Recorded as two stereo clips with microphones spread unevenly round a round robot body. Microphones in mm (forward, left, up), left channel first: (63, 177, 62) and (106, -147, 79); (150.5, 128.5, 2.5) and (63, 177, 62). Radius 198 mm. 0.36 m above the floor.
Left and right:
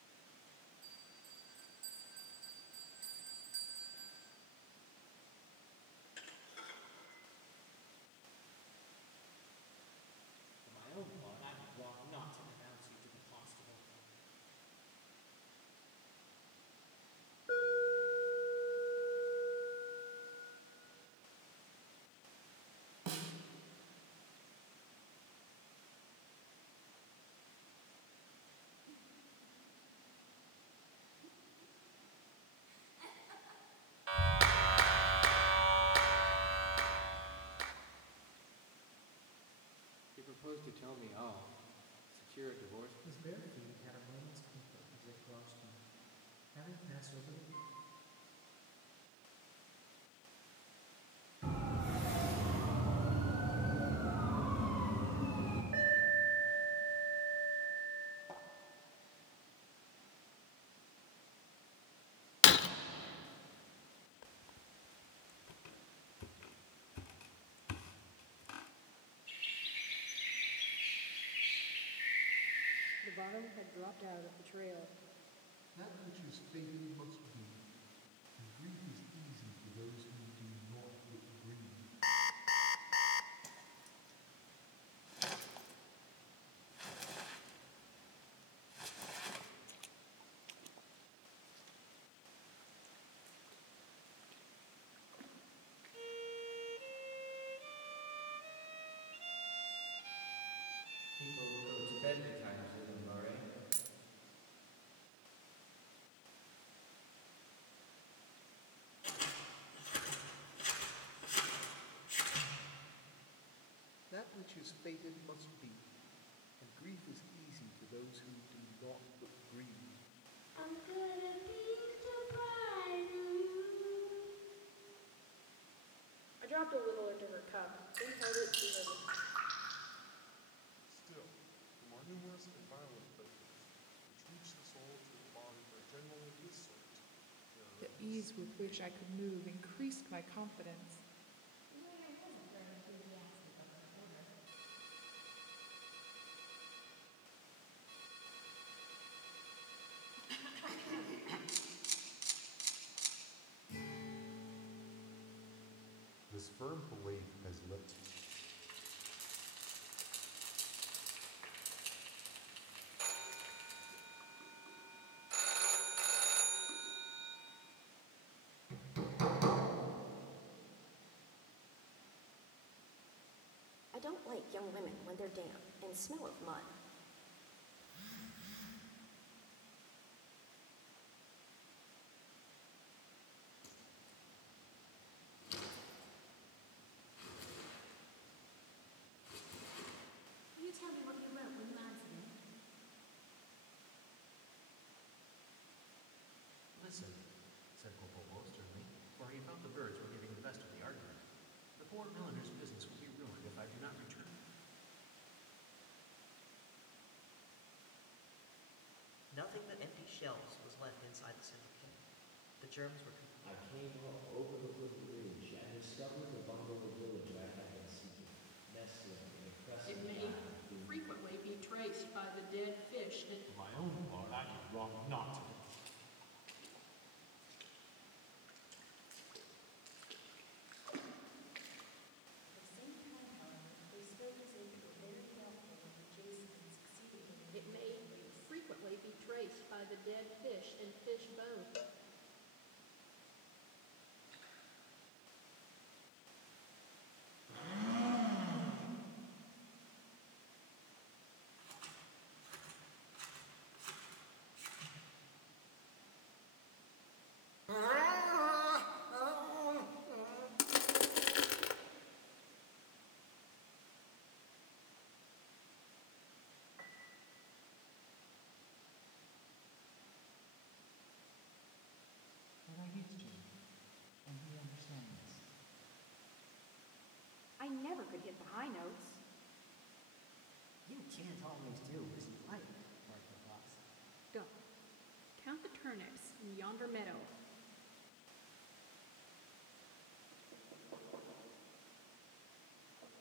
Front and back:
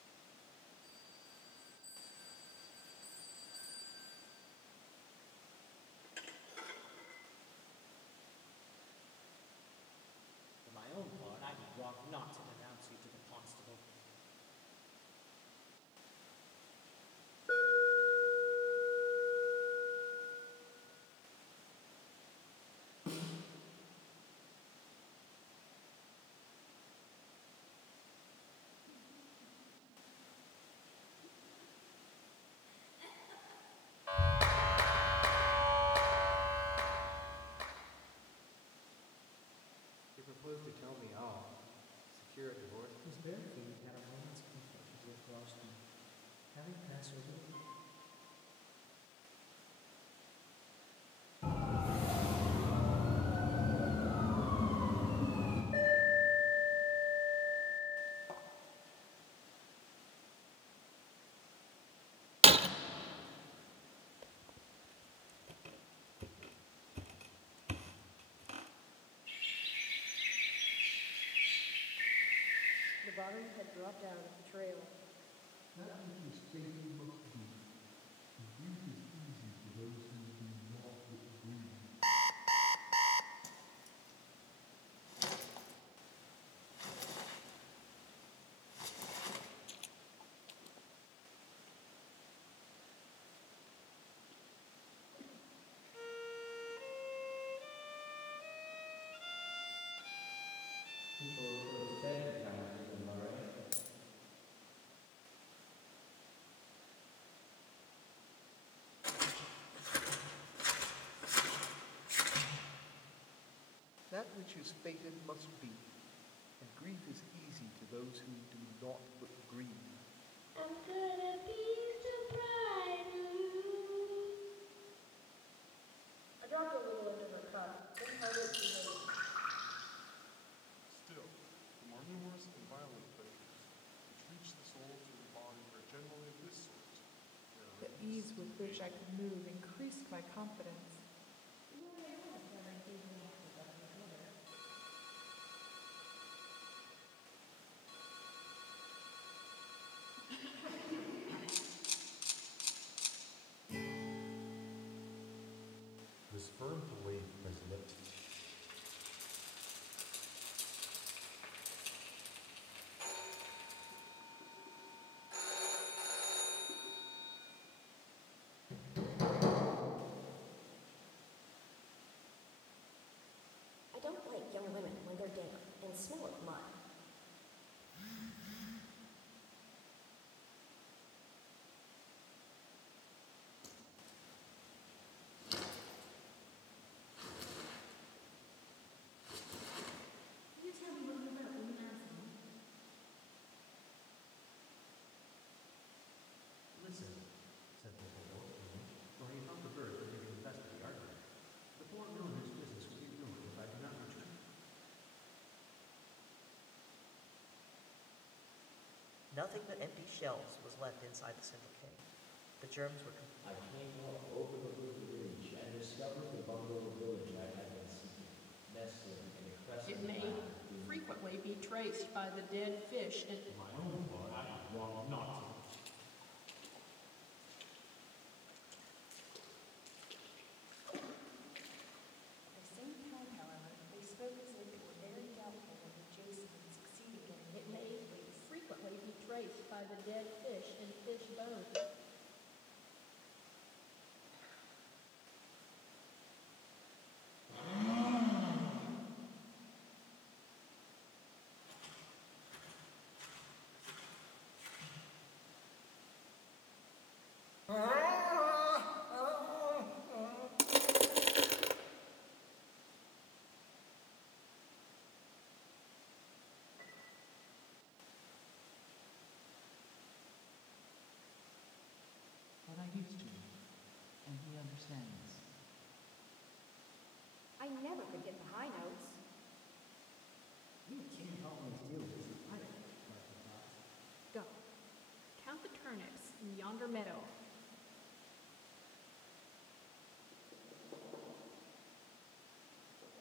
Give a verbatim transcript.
For my own part, I need walk not and announce you to the constable. You proposed to tell me all. Secure a divorce? His bare feet had a moment's comfort as they crossed me. Having passed over the week. The bottom had dropped out of the trail. That which is fatal must be, and grief is easy for those who do not but grieve. People go to bed at times with them, Murray. That which is fated must be, and grief is easy to those who do not but grieve. I'm gonna be surprised. I dropped a little into her cup, then held it to her. Still, the more numerous and violent places which reach the soul through the body are generally of this sort. The ease with which I could move increased my confidence. This firm belief has led to I don't like young women when they're damp and smell of mud. Can you tell me what you wrote in the magazine? Listen, said Popolos to me, for he thought the birds were giving the best of the argument. The poor milliner's business will be ruined if I do not return. Nothing but empty shells was left inside the central cave. The germs were complete. I came up over the little ridge and discovered the bungalow village I had been seeking, nestling in a crescent. It may frequently be traced by the dead fish. And for my own part, I am wrong not to. At the same time, however, they spoke as if it were very doubtful whether Jason had succeeded in it. It may frequently be traced by the dead fish and fish bones. But I used to, and he understands. I never could get the high notes. You can't always do as you like, Martha thought. Go. Count the turnips in yonder meadow.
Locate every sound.
0.8 s a bell: 110° right, 8 m
6.0 s dishes clattering: 45° left, 4 m
10.7 s a man speaking: 30° left, 5.5 m
17.5 s an alarm: 40° left, 8.5 m
23.1 s a snare drum: 100° right, 2 m
28.9 s a giggle: 55° right, 4 m
34.1 s a clap: 110° right, 1.2 m
40.2 s a man speaking: 125° right, 1.4 m
43.0 s a man speaking: 5° right, 5 m
47.5 s a flute: 55° right, 5.5 m
51.4 s a siren: 30° right, 7.5 m; by 55.6 s 25° left, 5 m
55.7 s an alarm: 55° right, 9 m
58.3 s a thud: 5° right, 4.5 m
62.4 s breaking glass: 110° left, 0.6 m
64.2 s a squeak: 120° left, 0.6 m
69.3 s a bird: 40° left, 7.5 m
73.0 s a woman speaking: 80° right, 1.2 m
75.8 s a man speaking: 125° right, 4 m
82.0 s an alarm clock: 105° left, 0.5 m
83.4 s a whoosh: 10° left, 1.9 m
89.7 s footsteps: 15° left, 0.7 m; by 96.9 s 100° right, 5 m
95.9 s a violin: 25° right, 0.8 m
101.2 s a man speaking: 115° right, 8.5 m
103.7 s a dropped coin: 40° right, 0.8 m
109.0 s scissors: 30° left, 3.5 m
114.1 s a man speaking: 50° left, 1.4 m
120.5 s singing: 110° left, 1.2 m
126.4 s a woman speaking: 145° right, 1.2 m
127.9 s dripping: 85° right, 7.5 m
130.9 s a man speaking: 20° left, 2.5 m
137.8 s a woman speaking: 85° right, 1.1 m
141.7 s a woman speaking: 125° right, 8.5 m
144.5 s a ringtone: 30° right, 6.5 m
150.2 s throat clearing: 90° right, 3 m
151.5 s a camera shutter: 25° right, 2.5 m
153.7 s a guitar: 65° left, 5 m
156.3 s a man speaking: 150° left, 1.5 m
157.9 s frying: 50° right, 4 m
163.0 s a phone ringing: 115° right, 1.7 m
168.7 s hammering: 50° right, 3.5 m
173.9 s a woman speaking: 155° right, 1.4 m
177.8 s a phone buzzing: 55° right, 5 m
183.6 s a whoosh: 60° left, 5.5 m
190.6 s a woman speaking: 70° right, 4.5 m
196.8 s a man speaking: 105° right, 3.5 m
209.3 s a man speaking: 70° left, 1.7 m
213.4 s a man speaking: 15° right, 8 m
219.9 s a woman speaking: 70° left, 3 m
223.5 s a man speaking: 85° right, 2.5 m
225.6 s footsteps: 15° right, 7.5 m; by 231.9 s 60° right, 5 m
232.5 s a woman speaking: 50° left, 2.5 m
237.5 s a woman speaking: 45° right, 1.3 m
241.8 s a cowbell: 55° left, 0.6 m
244.2 s cutlery clinking: 120° right, 8.5 m
247.5 s a blender: 25° right, 5 m
251.6 s scissors: 75° right, 3.5 m
257.7 s crying: 50° right, 1.4 m
260.6 s crushing: 115° left, 0.7 m
266.8 s a piano: 100° right, 4 m
272.7 s a woman speaking: 35° left, 2 m
277.6 s a woman speaking: 170° right, 1.2 m
280.9 s a man speaking: 85° right, 3.5 m
284.3 s a woman speaking: 45° right, 1.0 m
290.3 s knocking: 105° right, 5.5 m